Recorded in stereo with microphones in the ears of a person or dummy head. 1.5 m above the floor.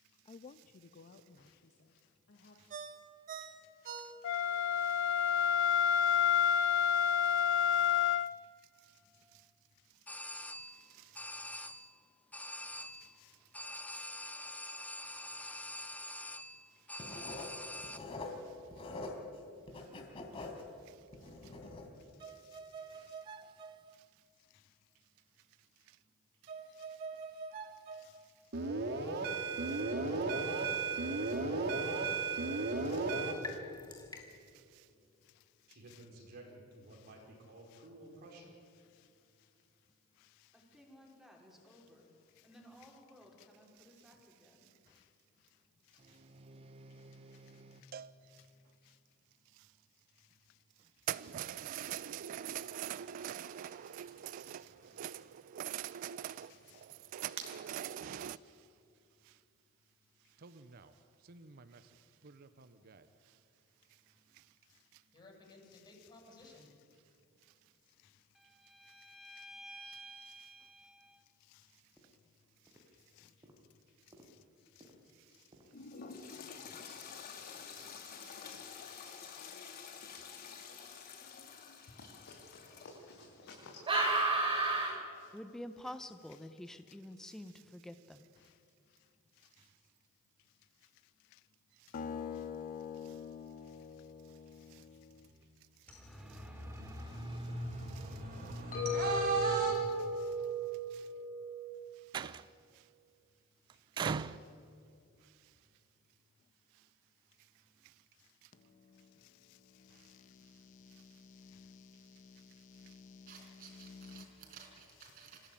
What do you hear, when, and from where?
0.2 s a woman speaking: 30° left (ahead or behind), 0.5 m; by 2.6 s 65° left (ahead or behind), 2 m
2.7 s a ringtone: 50° right (ahead or behind), 1.9 m
4.2 s a flute: 75° left (ahead or behind), 0.8 m
10.1 s a doorbell: 10° left (ahead or behind), 0.8 m
17.0 s writing: 30° left (ahead or behind), 4 m
22.2 s a violin: 30° right (ahead or behind), 0.7 m
26.5 s a violin: 35° right (ahead or behind), 1.1 m
28.5 s an alarm: 60° right (ahead or behind), 2.5 m
33.4 s dripping: 20° left (ahead or behind), 2.5 m
35.7 s a man speaking: 60° right (ahead or behind), 5 m
40.5 s a woman speaking: 5° right (ahead or behind), 5.5 m
46.0 s a microwave: 35° right (ahead or behind), 1.2 m
47.9 s a cowbell: 50° right (ahead or behind), 0.6 m
51.1 s keys jangling: 45° right (ahead or behind), 0.5 m
57.4 s breaking glass: 75° right (ahead or behind), 3 m
60.4 s a man speaking: 55° right (ahead or behind), 1.0 m
65.1 s a woman speaking: 25° left (ahead or behind), 7 m
68.3 s a violin: centre (ahead or behind), 1.6 m
72.0 s footsteps: 5° right (ahead or behind), 4 m; by 75.6 s 30° right (ahead or behind), 6 m
75.7 s a toilet flushing: 55° left (ahead or behind), 2.5 m
81.9 s running footsteps: 65° left (ahead or behind), 6 m; by 83.8 s 70° left (ahead or behind), 7.5 m
83.9 s a scream: 35° right (ahead or behind), 5.5 m
85.3 s a woman speaking: centre (ahead or behind), 1.0 m
91.9 s a guitar: 50° left (ahead or behind), 1.8 m
95.9 s a siren: 5° left (ahead or behind), 3.5 m; by 99.7 s 65° right (ahead or behind), 5.5 m
98.7 s a clink: 50° left (ahead or behind), 6 m
102.1 s a door slam: 30° right (ahead or behind), 0.6 m
108.5 s a microwave: 40° left (ahead or behind), 1.5 m
113.3 s scissors: 55° right (ahead or behind), 3.5 m